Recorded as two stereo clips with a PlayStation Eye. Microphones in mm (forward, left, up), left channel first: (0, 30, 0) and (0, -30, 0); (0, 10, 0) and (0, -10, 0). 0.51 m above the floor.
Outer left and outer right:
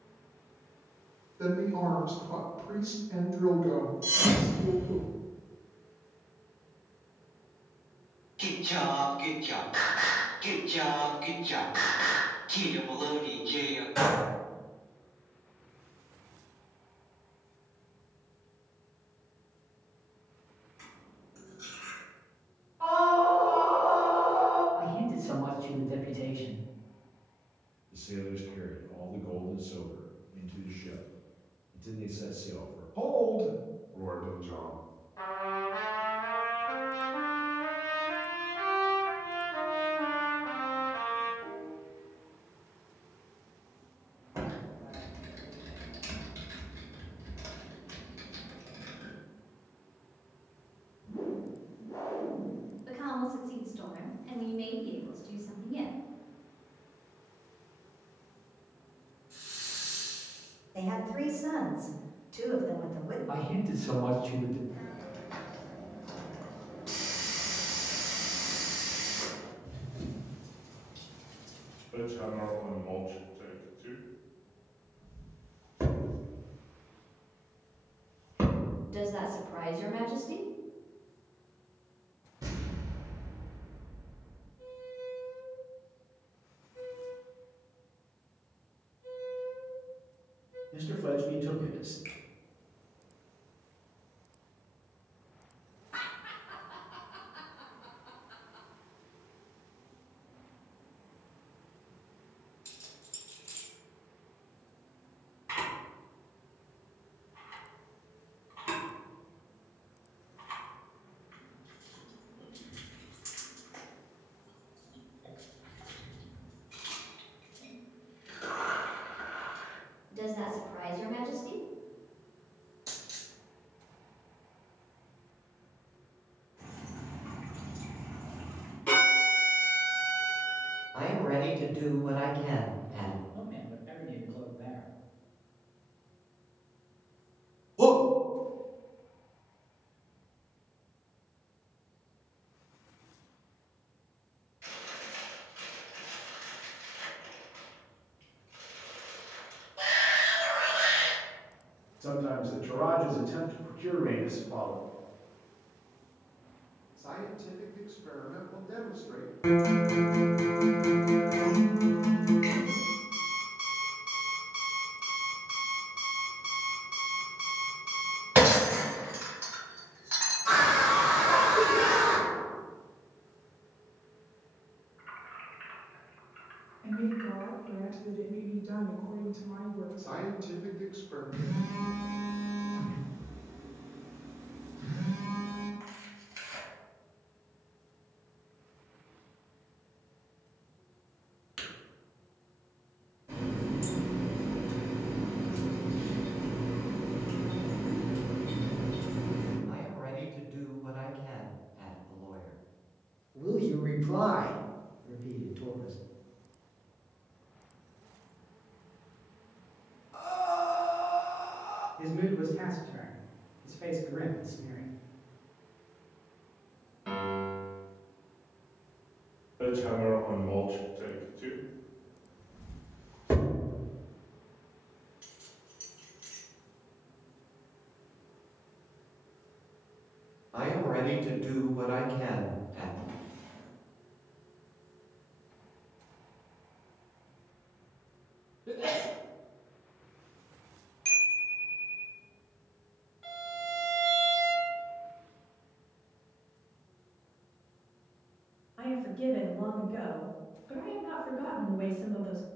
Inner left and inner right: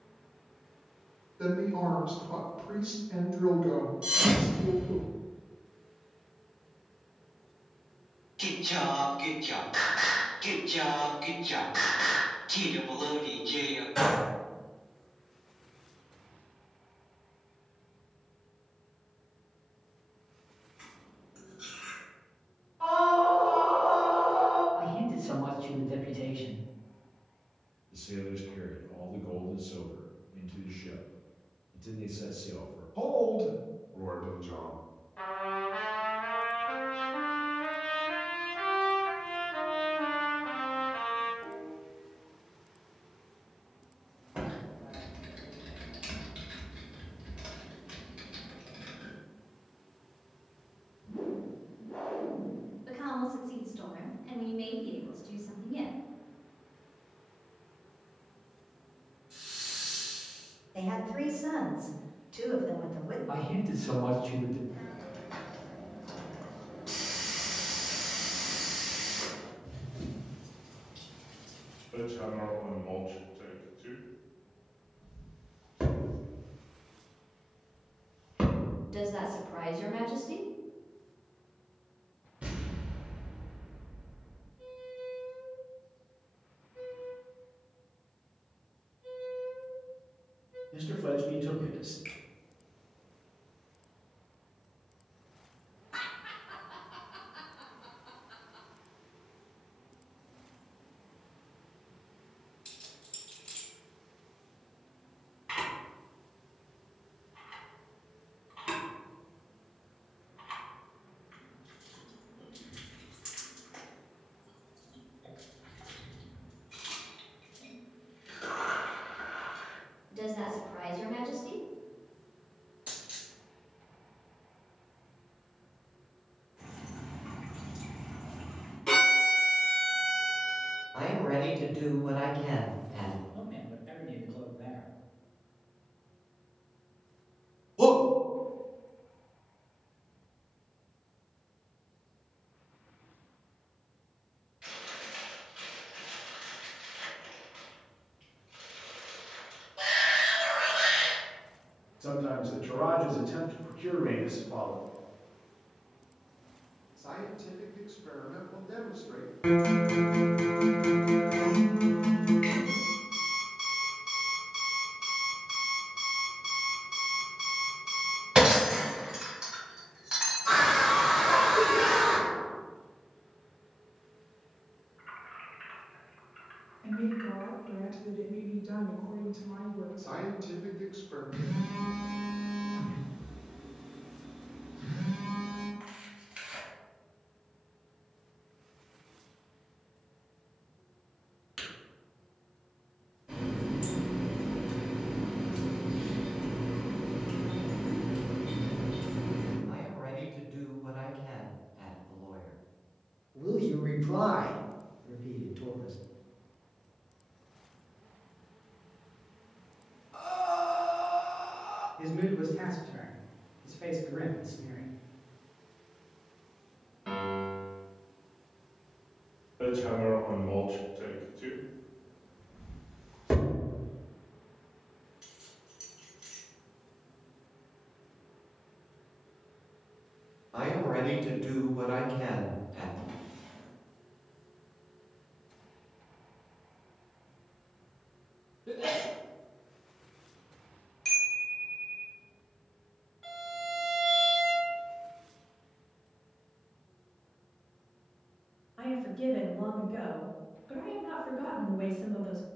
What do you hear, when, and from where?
1.4 s a woman speaking: 50° right (ahead or behind), 1.3 m
4.0 s a thud: 50° right (ahead or behind), 1.1 m
8.4 s singing: 20° right (ahead or behind), 1.4 m
13.9 s a gunshot: 5° left (ahead or behind), 1.0 m
20.8 s cutlery clinking: 65° right (ahead or behind), 1.6 m
22.8 s a scream: 35° right (ahead or behind), 1.9 m
24.7 s a man speaking: 55° right (ahead or behind), 1.5 m
27.9 s a man speaking: 35° right (ahead or behind), 1.1 m
33.0 s a man speaking: 25° right (ahead or behind), 1.3 m
35.2 s a trumpet: 70° left (ahead or behind), 0.8 m
41.4 s a piano: 65° right (ahead or behind), 1.0 m
44.3 s typing on a keyboard: 55° right (ahead or behind), 0.9 m
51.0 s a whoosh: 60° left (ahead or behind), 0.6 m
52.9 s a woman speaking: 5° right (ahead or behind), 1.0 m
59.3 s a hiss: 40° right (ahead or behind), 1.8 m
60.7 s a woman speaking: 55° right (ahead or behind), 1.8 m
63.3 s a man speaking: 10° right (ahead or behind), 0.7 m
64.7 s a hiss: centre (ahead or behind), 1.0 m
69.6 s running footsteps: 40° right (ahead or behind), 2.0 m; by 71.8 s 75° right (ahead or behind), 1.8 m
71.9 s hammering: 50° right (ahead or behind), 1.0 m
78.9 s a woman speaking: 30° right (ahead or behind), 0.9 m
82.4 s an explosion: 80° right, 0.5 m
84.6 s a squeak: 85° right, 1.7 m
90.7 s a man speaking: 45° right (ahead or behind), 0.8 m
92.0 s a finger snap: 45° left (ahead or behind), 0.9 m
95.9 s laughter: 25° left (ahead or behind), 0.9 m
102.7 s keys jangling: 55° left (ahead or behind), 0.9 m
105.5 s a camera shutter: 50° right (ahead or behind), 1.3 m
111.3 s crushing: 50° right (ahead or behind), 1.9 m
116.7 s a crack: 5° right (ahead or behind), 0.9 m
120.1 s a woman speaking: 55° right (ahead or behind), 1.7 m
122.9 s a dropped coin: 75° right (ahead or behind), 1.8 m
126.6 s dripping: 35° right (ahead or behind), 1.5 m
128.9 s a violin: 20° left (ahead or behind), 1.1 m
130.9 s a man speaking: 25° right (ahead or behind), 1.3 m
133.3 s a man speaking: 40° right (ahead or behind), 1.1 m
137.8 s a shout: 60° right (ahead or behind), 1.9 m
144.6 s chewing: 50° right (ahead or behind), 1.9 m
149.8 s a shout: 35° right (ahead or behind), 1.5 m
152.0 s a man speaking: 45° right (ahead or behind), 0.9 m
157.0 s a man speaking: 20° right (ahead or behind), 0.9 m
159.4 s a guitar: 60° left (ahead or behind), 0.6 m
162.7 s an alarm clock: 30° right (ahead or behind), 1.0 m
168.3 s breaking glass: 40° right (ahead or behind), 1.7 m
170.4 s a scream: 10° right (ahead or behind), 1.1 m
175.0 s keys jangling: 20° right (ahead or behind), 1.1 m
176.8 s a woman speaking: 45° right (ahead or behind), 1.7 m
180.0 s a man speaking: 15° right (ahead or behind), 1.2 m
181.3 s a phone buzzing: 60° right (ahead or behind), 0.8 m
185.8 s tearing paper: 60° right (ahead or behind), 0.8 m
191.6 s tapping: 5° right (ahead or behind), 1.2 m
193.3 s a running tap: 50° right (ahead or behind), 1.5 m
199.7 s a man speaking: 15° right (ahead or behind), 2.0 m
203.3 s a man speaking: 15° right (ahead or behind), 0.7 m
210.1 s breathing: 50° left (ahead or behind), 0.6 m
212.0 s a man speaking: 40° right (ahead or behind), 1.0 m
217.1 s a piano: centre (ahead or behind), 0.9 m
219.6 s hammering: 35° right (ahead or behind), 1.0 m
225.2 s keys jangling: 25° right (ahead or behind), 1.5 m
230.5 s a man speaking: 30° right (ahead or behind), 1.1 m
233.0 s a drawer: 35° right (ahead or behind), 0.9 m
238.7 s a sneeze: 25° right (ahead or behind), 0.9 m
241.1 s a chime: 15° left (ahead or behind), 0.9 m
243.2 s a violin: 5° right (ahead or behind), 0.7 m
248.8 s a woman speaking: 15° left (ahead or behind), 0.9 m